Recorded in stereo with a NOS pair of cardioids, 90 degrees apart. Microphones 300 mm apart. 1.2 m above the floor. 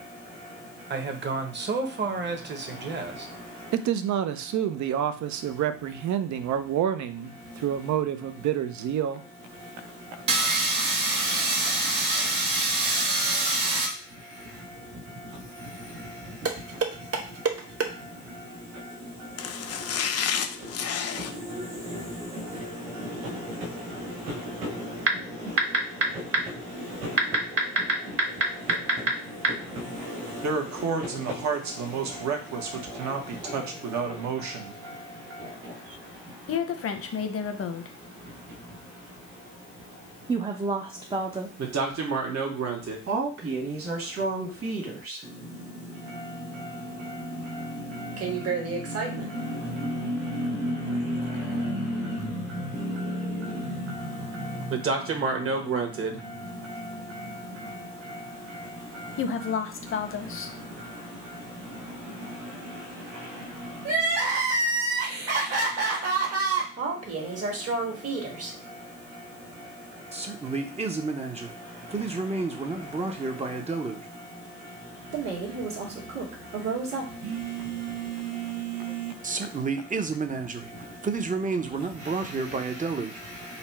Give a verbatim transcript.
I have gone so far as to suggest it does not assume the office of reprehending or warning through a motive of bitter zeal. There are chords in the hearts of the most reckless which cannot be touched without emotion. Here the French made their abode. You have lost, Baldo. But Doctor Martineau grunted. All peonies are strong feeders. Can you bear the excitement? But Doctor Martineau grunted. You have lost, Baldos. All peonies are strong feeders. It certainly is a menagerie, for these remains were not brought here by a deluge. The maiden, who was also cook, arose up. It certainly is a menagerie, for these remains were not brought here by a deluge.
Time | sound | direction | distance
0.9 | a man speaking | 35° right | 1.0 m
3.7 | a man speaking | 70° right | 0.6 m
10.3 | sawing | 50° right | 2 m
16.4 | dishes clattering | 50° right | 1.1 m
19.4 | chopping | 55° left | 0.5 m
25.1 | typing on a keyboard | 45° right | 1.5 m
30.4 | a man speaking | 65° right | 1.2 m
36.5 | a woman speaking | 50° left | 0.8 m
40.3 | a woman speaking | 15° right | 0.5 m
41.6 | a man speaking | 60° right | 1.1 m
43.1 | a woman speaking | 50° right | 2.0 m
48.2 | a woman speaking | 55° right | 1.8 m
54.7 | a man speaking | 45° right | 1.3 m
59.2 | a woman speaking | 45° left | 0.8 m
63.9 | crying | 55° right | 1.8 m
66.8 | a woman speaking | 55° right | 1.6 m
70.1 | a man speaking | 20° right | 0.6 m
75.1 | a woman speaking | 60° right | 1.6 m
77.2 | a phone buzzing | 55° right | 0.9 m
79.2 | a man speaking | 25° right | 0.6 m